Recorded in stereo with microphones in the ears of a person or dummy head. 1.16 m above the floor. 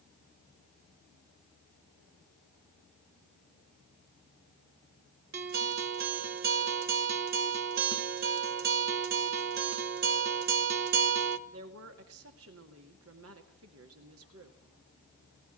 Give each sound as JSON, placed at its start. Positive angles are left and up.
{"t": 5.3, "sound": "a guitar", "side_deg": -50, "distance_m": 0.8}
{"t": 11.5, "sound": "a woman speaking", "side_deg": -80, "distance_m": 2.0}